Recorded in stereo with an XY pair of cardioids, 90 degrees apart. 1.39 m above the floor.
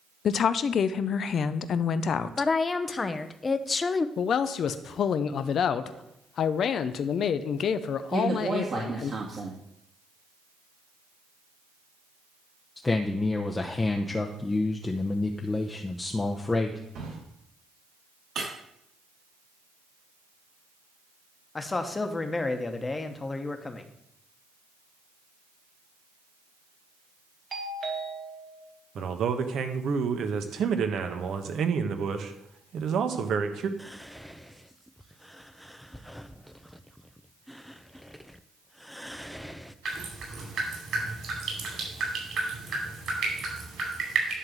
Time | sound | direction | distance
0.2 | a woman speaking | 65° left | 0.6 m
2.4 | a woman speaking | 40° left | 0.8 m
4.2 | a man speaking | 70° left | 0.5 m
8.1 | a woman speaking | 45° right | 2.0 m
12.8 | a man speaking | 30° left | 0.8 m
16.9 | a drawer | 65° right | 4.5 m
18.4 | breaking glass | 70° right | 5 m
21.6 | a man speaking | 35° left | 1.2 m
27.5 | a doorbell | 45° right | 2.0 m
28.9 | a man speaking | 60° right | 1.3 m
33.8 | whispering | 10° left | 0.6 m
39.9 | dripping | 55° right | 5 m